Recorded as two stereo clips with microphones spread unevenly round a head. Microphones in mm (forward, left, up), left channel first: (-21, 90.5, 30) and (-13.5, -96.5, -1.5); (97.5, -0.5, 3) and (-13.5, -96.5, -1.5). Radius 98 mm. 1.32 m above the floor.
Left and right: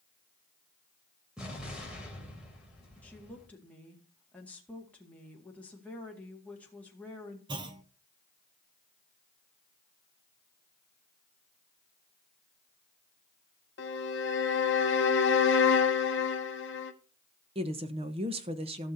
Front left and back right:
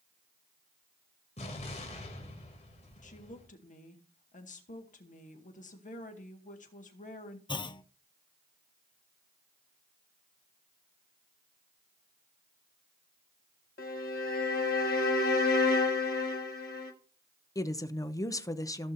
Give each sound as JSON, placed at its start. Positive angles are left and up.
{"t": 1.4, "sound": "an explosion", "azimuth_deg": 0, "distance_m": 3.0}
{"t": 3.0, "sound": "a woman speaking", "azimuth_deg": 5, "distance_m": 2.0}
{"t": 7.5, "sound": "a clunk", "azimuth_deg": -15, "distance_m": 0.7}
{"t": 13.8, "sound": "a violin", "azimuth_deg": 70, "distance_m": 1.3}
{"t": 17.6, "sound": "a woman speaking", "azimuth_deg": -25, "distance_m": 1.0}